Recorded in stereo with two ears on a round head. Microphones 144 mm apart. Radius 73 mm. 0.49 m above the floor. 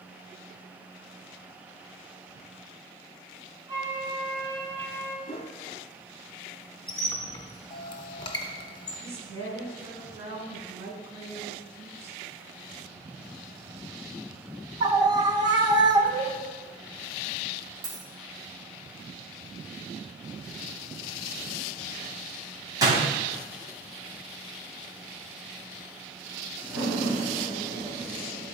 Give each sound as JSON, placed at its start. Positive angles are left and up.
{"t": 3.7, "sound": "a flute", "side_deg": -25, "distance_m": 4.0}
{"t": 5.3, "sound": "a whoosh", "side_deg": 35, "distance_m": 1.0}
{"t": 6.9, "sound": "a squeak", "side_deg": 30, "distance_m": 0.6}
{"t": 9.0, "sound": "a woman speaking", "side_deg": -35, "distance_m": 3.5}
{"t": 14.8, "sound": "a scream", "side_deg": -30, "distance_m": 0.8}
{"t": 17.8, "sound": "a dropped coin", "side_deg": -30, "distance_m": 2.5}
{"t": 22.8, "sound": "a door slam", "side_deg": -25, "distance_m": 2.5}
{"t": 26.6, "sound": "a door slam", "side_deg": -30, "distance_m": 3.5}